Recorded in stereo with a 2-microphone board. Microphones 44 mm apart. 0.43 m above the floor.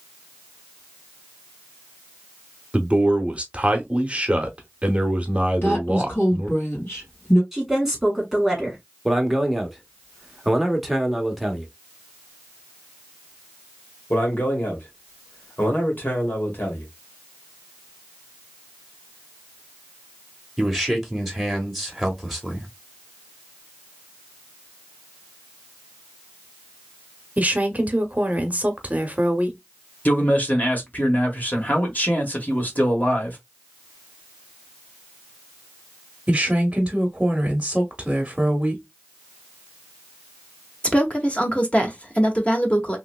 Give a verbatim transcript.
The door was tightly shut, and there was neither that lock was Cold nor... Branch. No. She then spoke of the letter. Well, I'm going out, and when I return, I will tell you. Well, I'm going out, and when I return, I will tell you. He was shaking his hands helplessly. He shrank into a corner and sulked there for a week. Gilgamesh then asked Pir-napishtim how it chanced that he was still alive. He shrank into a corner and sulked there for a week. Spoke of his uncle's death and of the valuable collection.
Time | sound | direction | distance
2.7 | a man speaking | 25° right (ahead or behind) | 0.8 m
5.6 | a woman speaking | 60° left (ahead or behind) | 2.5 m
7.5 | a woman speaking | centre (ahead or behind) | 1.4 m
9.1 | a man speaking | centre (ahead or behind) | 0.8 m
14.1 | a man speaking | 50° left (ahead or behind) | 1.5 m
20.6 | a man speaking | centre (ahead or behind) | 1.3 m
27.4 | a woman speaking | 30° right (ahead or behind) | 0.8 m
30.1 | a man speaking | 40° left (ahead or behind) | 1.3 m
36.3 | a woman speaking | 20° right (ahead or behind) | 0.9 m
40.8 | a woman speaking | 30° left (ahead or behind) | 1.0 m